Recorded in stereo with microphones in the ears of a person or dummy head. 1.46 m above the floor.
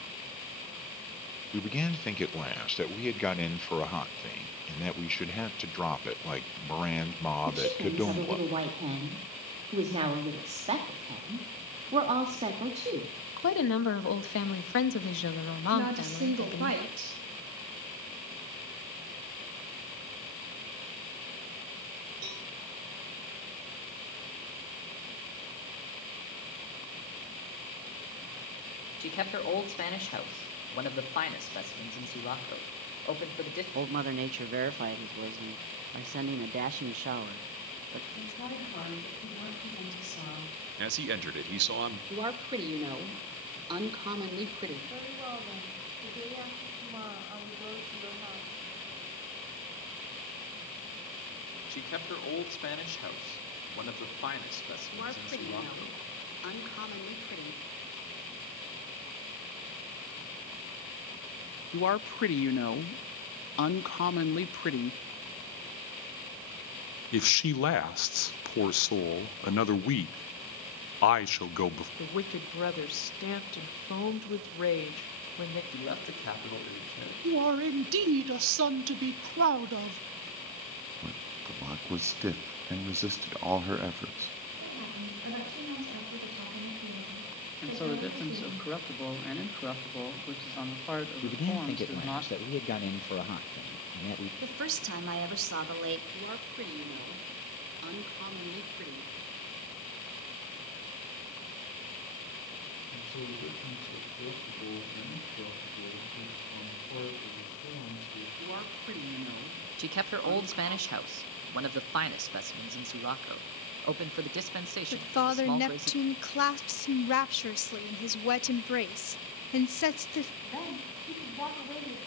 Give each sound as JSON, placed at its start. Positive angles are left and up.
{"t": 1.5, "sound": "a man speaking", "side_deg": 5, "distance_m": 0.6}
{"t": 7.5, "sound": "a woman speaking", "side_deg": -30, "distance_m": 2.5}
{"t": 13.4, "sound": "a woman speaking", "side_deg": 75, "distance_m": 1.7}
{"t": 15.7, "sound": "a woman speaking", "side_deg": -75, "distance_m": 2.5}
{"t": 22.2, "sound": "a cowbell", "side_deg": -75, "distance_m": 6.0}
{"t": 29.0, "sound": "a man speaking", "side_deg": 45, "distance_m": 2.5}
{"t": 33.7, "sound": "a man speaking", "side_deg": -40, "distance_m": 0.6}
{"t": 38.1, "sound": "a woman speaking", "side_deg": 40, "distance_m": 8.5}
{"t": 40.8, "sound": "a man speaking", "side_deg": -65, "distance_m": 1.0}
{"t": 42.1, "sound": "a woman speaking", "side_deg": -25, "distance_m": 2.0}
{"t": 44.9, "sound": "a woman speaking", "side_deg": -15, "distance_m": 7.0}
{"t": 51.7, "sound": "a man speaking", "side_deg": 75, "distance_m": 2.5}
{"t": 54.9, "sound": "a woman speaking", "side_deg": 85, "distance_m": 2.5}
{"t": 61.7, "sound": "a woman speaking", "side_deg": 70, "distance_m": 0.6}
{"t": 67.1, "sound": "a man speaking", "side_deg": 70, "distance_m": 0.8}
{"t": 72.0, "sound": "a woman speaking", "side_deg": 75, "distance_m": 1.5}
{"t": 75.7, "sound": "a man speaking", "side_deg": 80, "distance_m": 3.5}
{"t": 77.2, "sound": "a man speaking", "side_deg": -80, "distance_m": 0.9}
{"t": 81.0, "sound": "a man speaking", "side_deg": -15, "distance_m": 0.7}
{"t": 84.6, "sound": "a woman speaking", "side_deg": -85, "distance_m": 5.5}
{"t": 87.6, "sound": "a man speaking", "side_deg": 5, "distance_m": 1.7}
{"t": 91.2, "sound": "a man speaking", "side_deg": 45, "distance_m": 0.7}
{"t": 94.4, "sound": "a woman speaking", "side_deg": -80, "distance_m": 2.0}
{"t": 96.1, "sound": "a woman speaking", "side_deg": -60, "distance_m": 2.0}
{"t": 102.9, "sound": "a man speaking", "side_deg": 70, "distance_m": 4.5}
{"t": 108.4, "sound": "a woman speaking", "side_deg": -65, "distance_m": 2.5}
{"t": 109.8, "sound": "a man speaking", "side_deg": -80, "distance_m": 0.8}
{"t": 114.9, "sound": "a woman speaking", "side_deg": 70, "distance_m": 0.6}
{"t": 120.5, "sound": "a woman speaking", "side_deg": 10, "distance_m": 9.5}